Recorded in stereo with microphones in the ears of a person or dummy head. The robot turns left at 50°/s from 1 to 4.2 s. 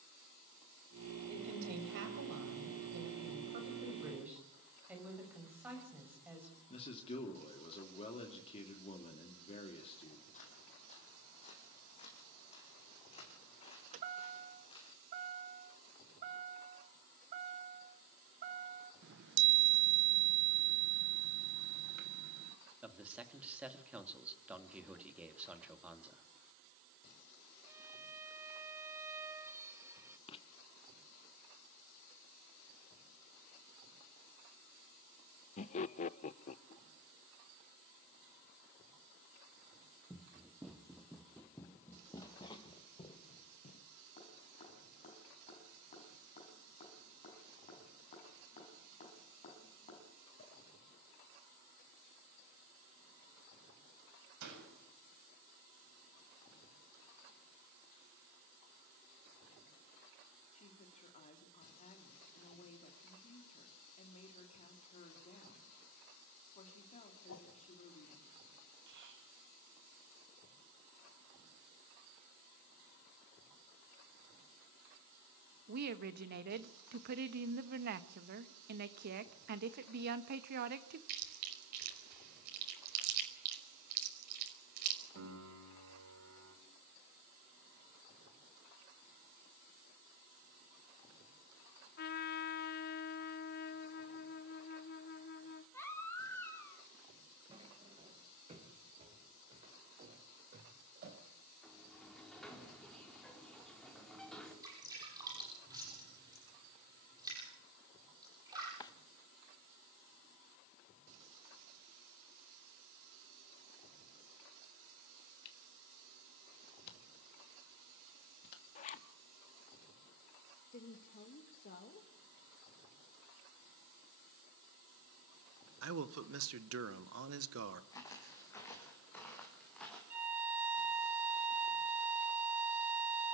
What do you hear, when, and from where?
1.3 s a woman speaking: 20° right, 7 m; by 6.5 s 165° right, 7 m
6.7 s a man speaking: 40° left (ahead or behind), 2 m
10.3 s footsteps: 30° left (ahead or behind), 3.5 m; by 14.9 s 20° left (ahead or behind), 6 m
13.9 s a chime: 40° right (ahead or behind), 0.8 m
19.0 s a chime: 55° right (ahead or behind), 1.1 m
22.8 s a man speaking: centre (ahead or behind), 2 m
27.7 s a violin: 20° right (ahead or behind), 0.9 m
30.3 s writing: 35° left (ahead or behind), 1.4 m
35.6 s laughter: 45° left (ahead or behind), 0.8 m
40.1 s running footsteps: centre (ahead or behind), 3 m; by 43.9 s 50° left (ahead or behind), 2.0 m
44.2 s dripping: 30° left (ahead or behind), 6 m
50.4 s a clink: 30° left (ahead or behind), 8 m
54.4 s a door slam: 75° right (ahead or behind), 7 m
60.5 s a woman speaking: 30° left (ahead or behind), 3 m
67.3 s a whoosh: 85° left, 2.5 m
68.9 s whispering: 65° right (ahead or behind), 3 m
75.7 s a woman speaking: 60° right (ahead or behind), 1.3 m
81.1 s chewing: 45° right (ahead or behind), 5 m
85.2 s a piano: 65° right (ahead or behind), 4 m
92.0 s a trumpet: 55° left (ahead or behind), 0.8 m
95.7 s a baby crying: 20° left (ahead or behind), 3 m
97.5 s footsteps: 20° right (ahead or behind), 5 m; by 101.3 s 45° right (ahead or behind), 3.5 m
101.6 s a sliding door: 5° right (ahead or behind), 4 m
104.6 s dripping: 25° right (ahead or behind), 9.5 m
108.8 s a drawer: 25° left (ahead or behind), 0.9 m
115.5 s a camera shutter: 60° left (ahead or behind), 2.5 m
118.8 s a zipper: 45° left (ahead or behind), 0.9 m
120.7 s a woman speaking: 55° left (ahead or behind), 2.0 m
125.8 s a man speaking: 65° right (ahead or behind), 1.1 m
127.9 s footsteps: 10° left (ahead or behind), 4.5 m; by 130.0 s 5° right (ahead or behind), 4.5 m
130.1 s a violin: 5° right (ahead or behind), 0.7 m